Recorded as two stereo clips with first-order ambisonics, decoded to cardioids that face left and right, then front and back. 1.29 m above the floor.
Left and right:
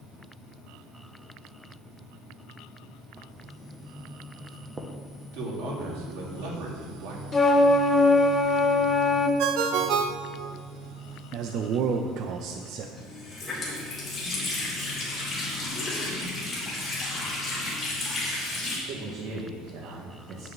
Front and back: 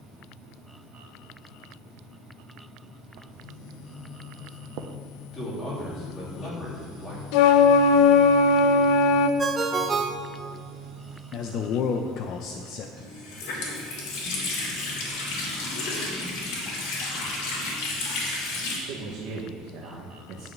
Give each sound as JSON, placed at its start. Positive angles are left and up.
{"t": 3.2, "sound": "writing", "azimuth_deg": -165, "distance_m": 1.0}
{"t": 5.3, "sound": "a man speaking", "azimuth_deg": -75, "distance_m": 3.0}
{"t": 7.3, "sound": "a flute", "azimuth_deg": 15, "distance_m": 0.5}
{"t": 9.4, "sound": "a ringtone", "azimuth_deg": -105, "distance_m": 0.8}
{"t": 11.3, "sound": "a man speaking", "azimuth_deg": -45, "distance_m": 0.5}
{"t": 13.0, "sound": "a running tap", "azimuth_deg": 10, "distance_m": 3.0}
{"t": 18.9, "sound": "a man speaking", "azimuth_deg": -140, "distance_m": 1.5}